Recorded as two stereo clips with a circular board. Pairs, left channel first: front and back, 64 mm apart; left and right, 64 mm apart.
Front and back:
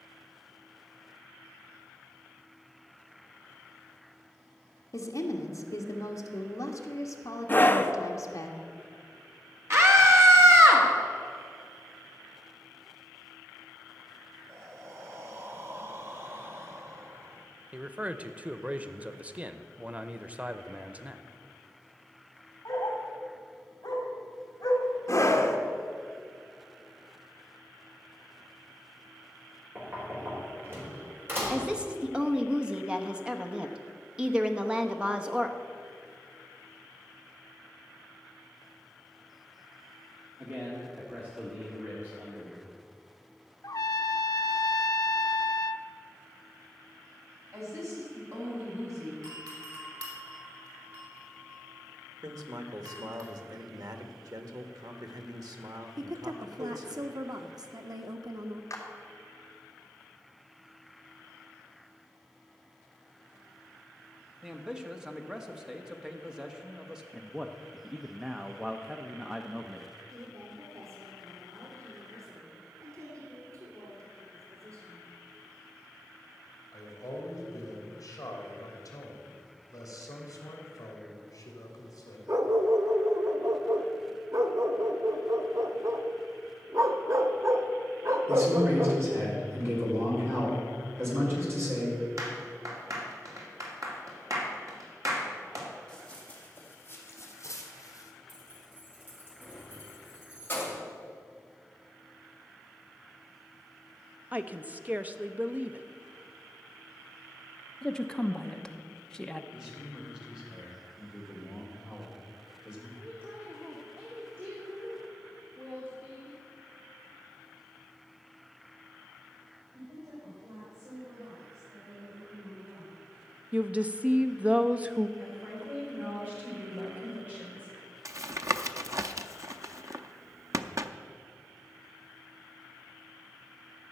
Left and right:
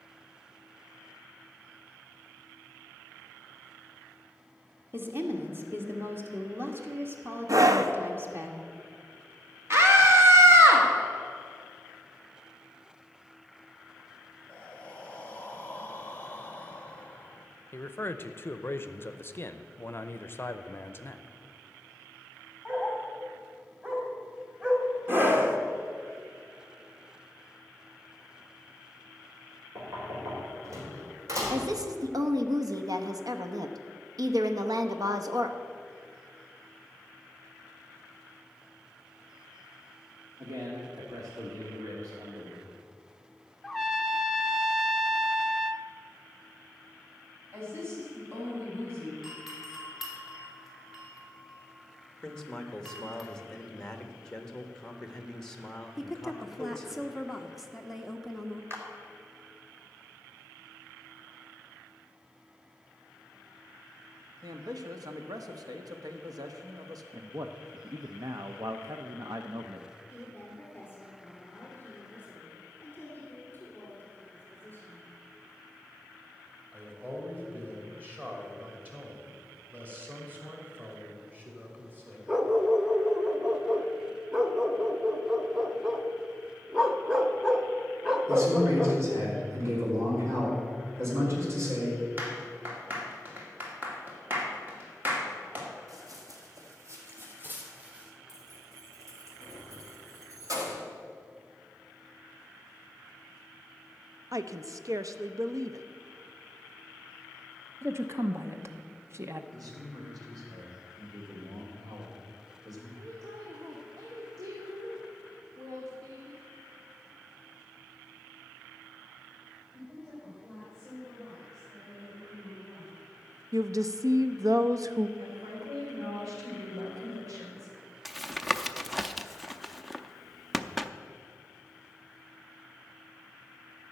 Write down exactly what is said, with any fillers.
His Eminence is the most illustrious politician of time spent. He referred to two abrasions of the skin, one on either side of the man's neck. As this is the only Woozy that has ever lived, either in the land of Oz or... Again, I press the leading ribs under you. As this is the only Woozy... Prince Michael smiled his enigmatic, gentle, comprehending smile. He picked up a flat silver box that lay open on the... The ambitious and aggressive states obtain possession of us. And what, even now, while Katerina Ivanovna... I have always been shy of my tone, lest some smart fellow should understand. The son raised his head and gave a long howl, as much as to say, I can scarcely believe it. How did you come by it? She added. You've deceived those who frankly acknowledge to you my convictions.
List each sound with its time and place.
4.9 s a woman speaking: 35° right, 1.5 m
7.5 s a scream: 60° right, 1.0 m
9.7 s a scream: 135° right, 1.9 m
14.5 s breathing: 150° left, 1.0 m
17.7 s a man speaking: 120° left, 0.6 m
22.6 s a dog barking: 20° right, 2.5 m
25.1 s a scream: 35° right, 1.7 m
29.8 s knocking: 125° right, 3.5 m
31.5 s a woman speaking: 105° right, 1.0 m
40.4 s a man speaking: 120° right, 1.9 m
43.6 s a trumpet: straight ahead, 0.5 m
47.5 s a woman speaking: 140° right, 5.5 m
49.2 s a doorbell: 175° right, 3 m
52.2 s a man speaking: 170° left, 1.4 m
56.0 s a woman speaking: 175° right, 1.3 m
58.7 s a clap: 40° right, 2 m
64.4 s a man speaking: 100° right, 1.3 m
67.1 s a man speaking: 100° right, 0.7 m
70.1 s a woman speaking: 155° left, 3.5 m
76.7 s a man speaking: 30° right, 3 m
82.3 s a dog barking: 165° right, 1.0 m
88.3 s a man speaking: 135° right, 4.5 m
92.2 s a clap: 150° right, 2 m
95.9 s running footsteps: 75° right, 3 m; by 98.1 s 15° right, 2.5 m
98.3 s keys jangling: 65° right, 4 m
104.3 s a woman speaking: 115° right, 0.7 m
107.8 s a woman speaking: 75° right, 0.9 m
109.5 s a man speaking: 100° right, 3.5 m
113.0 s a woman speaking: 120° right, 1.9 m
119.7 s a woman speaking: 175° right, 5.5 m
123.5 s a woman speaking: 115° right, 0.6 m
125.2 s a woman speaking: 115° right, 4.5 m
128.1 s tapping: 175° right, 0.6 m